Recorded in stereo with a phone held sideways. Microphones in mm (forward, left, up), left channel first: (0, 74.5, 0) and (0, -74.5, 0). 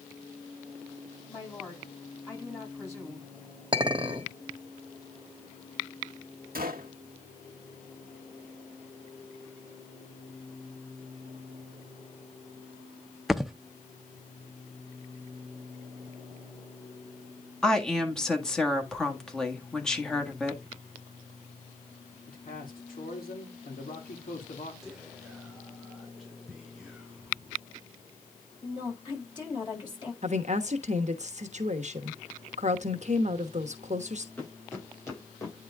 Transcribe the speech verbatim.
My lord, I do not presume. I am, said Sarah promptly when she heard of it. It passed Troezen and the rocky coast of Arctic. No, I do not understand. Having ascertained its situation, Carlton came out of those closer...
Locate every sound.
1.3 s a woman speaking: 20° left (ahead or behind), 7.5 m
3.7 s a clink: 30° right (ahead or behind), 1.3 m
6.5 s a gunshot: 80° right, 0.9 m
13.3 s a thud: centre (ahead or behind), 0.6 m
17.6 s a woman speaking: 5° left (ahead or behind), 1.5 m
22.3 s a man speaking: 65° left (ahead or behind), 2.5 m
24.8 s whispering: centre (ahead or behind), 3 m
28.6 s a woman speaking: 30° left (ahead or behind), 5.5 m
30.2 s a woman speaking: 50° right (ahead or behind), 1.1 m
34.4 s footsteps: 15° left (ahead or behind), 7.5 m; by 35.7 s 25° left (ahead or behind), 6 m